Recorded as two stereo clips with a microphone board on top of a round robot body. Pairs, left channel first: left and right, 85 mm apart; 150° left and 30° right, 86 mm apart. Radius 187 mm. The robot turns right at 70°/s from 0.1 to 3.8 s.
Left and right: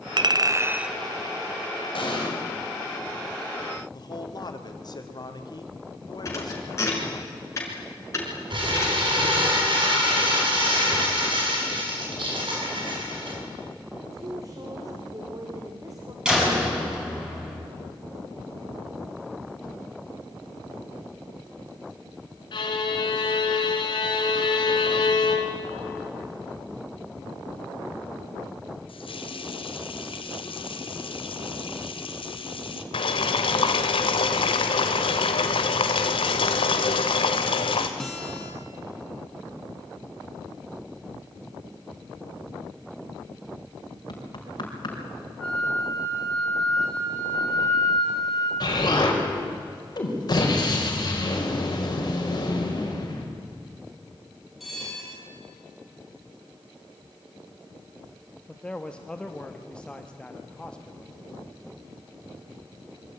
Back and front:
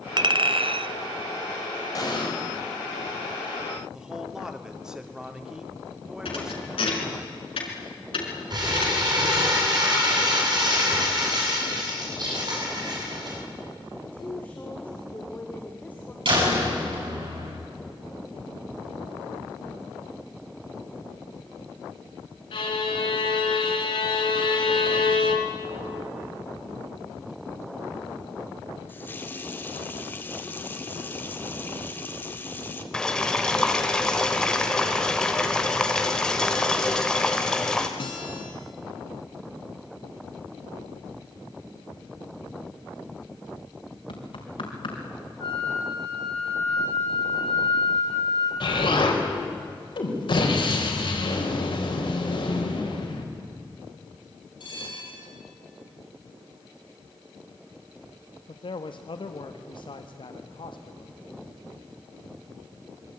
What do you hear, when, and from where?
0.2 s a clink: 60° right, 0.6 m; by 0.9 s 5° right, 0.6 m
1.9 s an explosion: 105° left, 5 m; by 2.3 s 130° left, 5 m
3.9 s a man speaking: 55° left, 2.5 m
6.2 s a thud: 145° left, 4 m
8.5 s crumpling: 65° right, 7 m
14.0 s a woman speaking: 140° right, 2.5 m
16.2 s a door slam: 10° right, 7.5 m
22.5 s a violin: 125° left, 2.5 m
28.9 s a running tap: 85° left, 2 m
32.9 s boiling: 70° left, 0.7 m
38.0 s a guitar: 175° left, 4.5 m
44.1 s knocking: 130° left, 4.5 m
45.4 s a flute: 170° left, 7.5 m
48.6 s an explosion: 130° left, 4.5 m
54.6 s a bell: straight behind, 8.5 m
58.5 s a man speaking: 170° left, 1.3 m